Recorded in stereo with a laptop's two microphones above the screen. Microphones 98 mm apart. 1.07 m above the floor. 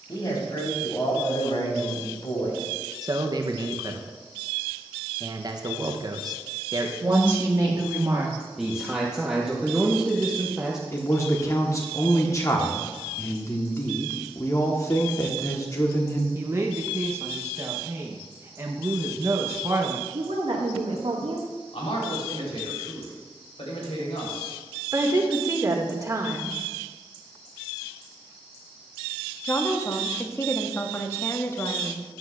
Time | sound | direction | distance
0.1 | a man speaking | 45° left (ahead or behind) | 3.5 m
3.0 | a man speaking | 40° right (ahead or behind) | 0.6 m
7.0 | a woman speaking | 30° right (ahead or behind) | 1.5 m
8.6 | a man speaking | 5° right (ahead or behind) | 0.8 m
10.9 | a man speaking | 30° left (ahead or behind) | 0.9 m
16.4 | a woman speaking | 25° right (ahead or behind) | 0.7 m
20.1 | a woman speaking | 70° right (ahead or behind) | 1.5 m
21.7 | a man speaking | 70° left (ahead or behind) | 3 m
24.9 | a woman speaking | 35° right (ahead or behind) | 1.6 m
29.5 | a woman speaking | 25° left (ahead or behind) | 0.7 m